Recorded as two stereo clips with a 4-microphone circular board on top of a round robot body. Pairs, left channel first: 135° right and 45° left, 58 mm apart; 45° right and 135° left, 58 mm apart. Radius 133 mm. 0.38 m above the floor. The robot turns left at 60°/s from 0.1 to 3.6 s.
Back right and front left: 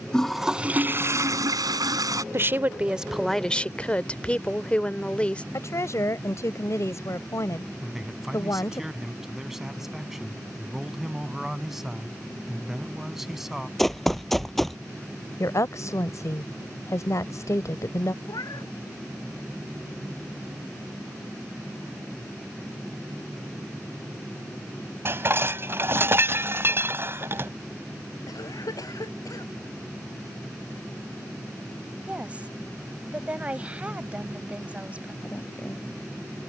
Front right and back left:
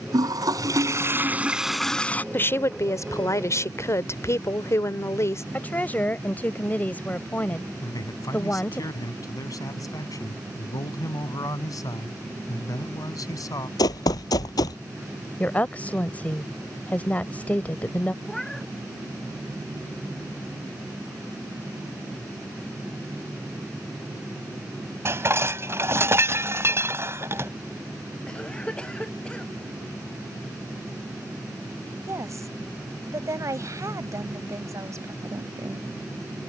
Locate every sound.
0.1 s a toilet flushing: 145° left; by 2.2 s 20° left
2.3 s a woman speaking: 5° left; by 5.4 s 70° right
5.5 s a woman speaking: 105° right
7.8 s a man speaking: 40° right
13.8 s running footsteps: 50° right
15.4 s a woman speaking: 105° right
18.2 s a cat meowing: 125° right
25.1 s dishes clattering: 95° left
28.3 s a cough: 115° right
32.1 s a woman speaking: 110° left
35.2 s a woman speaking: 165° left